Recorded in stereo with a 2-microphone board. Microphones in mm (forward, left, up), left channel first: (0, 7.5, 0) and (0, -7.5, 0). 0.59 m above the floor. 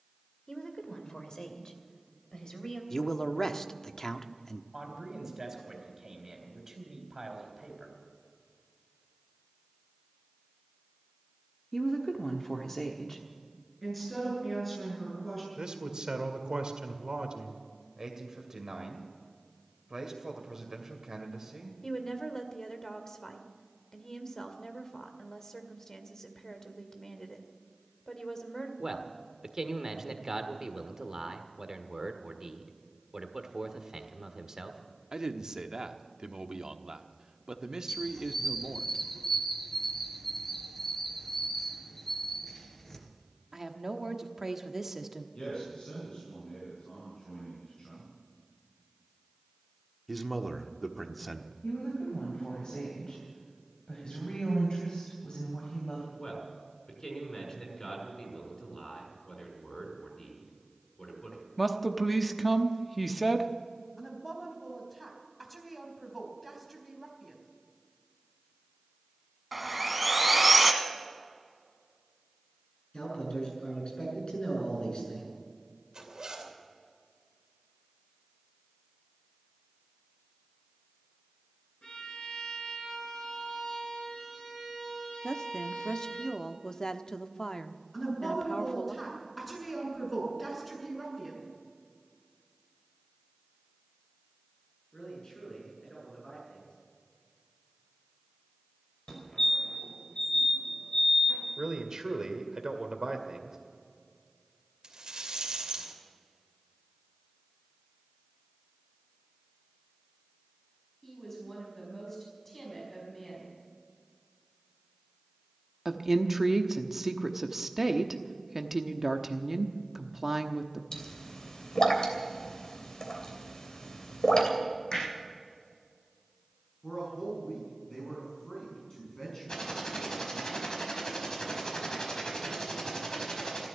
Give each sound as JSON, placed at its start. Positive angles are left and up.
{"t": 0.5, "sound": "a woman speaking", "side_deg": 50, "distance_m": 2.5}
{"t": 2.9, "sound": "a man speaking", "side_deg": 35, "distance_m": 1.0}
{"t": 4.7, "sound": "a man speaking", "side_deg": -30, "distance_m": 4.0}
{"t": 11.7, "sound": "a woman speaking", "side_deg": 30, "distance_m": 1.2}
{"t": 13.8, "sound": "a woman speaking", "side_deg": 10, "distance_m": 8.0}
{"t": 15.6, "sound": "a man speaking", "side_deg": -65, "distance_m": 1.9}
{"t": 18.0, "sound": "a man speaking", "side_deg": -35, "distance_m": 2.0}
{"t": 21.8, "sound": "a woman speaking", "side_deg": 35, "distance_m": 1.8}
{"t": 28.8, "sound": "a man speaking", "side_deg": -40, "distance_m": 1.6}
{"t": 35.1, "sound": "a man speaking", "side_deg": -45, "distance_m": 1.0}
{"t": 37.9, "sound": "a squeak", "side_deg": 25, "distance_m": 2.5}
{"t": 43.5, "sound": "a woman speaking", "side_deg": -25, "distance_m": 1.2}
{"t": 45.3, "sound": "a man speaking", "side_deg": 70, "distance_m": 5.5}
{"t": 50.1, "sound": "a man speaking", "side_deg": 5, "distance_m": 1.2}
{"t": 51.6, "sound": "a woman speaking", "side_deg": 75, "distance_m": 3.5}
{"t": 56.2, "sound": "a man speaking", "side_deg": 45, "distance_m": 5.5}
{"t": 61.6, "sound": "a man speaking", "side_deg": 5, "distance_m": 1.0}
{"t": 64.0, "sound": "a woman speaking", "side_deg": 10, "distance_m": 4.0}
{"t": 69.5, "sound": "sawing", "side_deg": -5, "distance_m": 1.6}
{"t": 72.9, "sound": "a man speaking", "side_deg": 75, "distance_m": 6.5}
{"t": 75.9, "sound": "a zipper", "side_deg": -45, "distance_m": 3.0}
{"t": 81.8, "sound": "a violin", "side_deg": 70, "distance_m": 6.5}
{"t": 85.2, "sound": "a woman speaking", "side_deg": 50, "distance_m": 0.8}
{"t": 87.9, "sound": "a woman speaking", "side_deg": 10, "distance_m": 8.0}
{"t": 94.9, "sound": "a man speaking", "side_deg": 45, "distance_m": 8.0}
{"t": 99.1, "sound": "a fire alarm", "side_deg": 65, "distance_m": 5.0}
{"t": 101.6, "sound": "a man speaking", "side_deg": -45, "distance_m": 2.0}
{"t": 104.8, "sound": "a rattle", "side_deg": -60, "distance_m": 2.5}
{"t": 111.0, "sound": "a woman speaking", "side_deg": 20, "distance_m": 5.5}
{"t": 115.8, "sound": "a woman speaking", "side_deg": -20, "distance_m": 1.0}
{"t": 120.9, "sound": "a pop", "side_deg": 55, "distance_m": 3.0}
{"t": 124.9, "sound": "hammering", "side_deg": 55, "distance_m": 8.0}
{"t": 126.8, "sound": "a man speaking", "side_deg": 40, "distance_m": 6.0}
{"t": 129.5, "sound": "typing on a keyboard", "side_deg": 70, "distance_m": 4.5}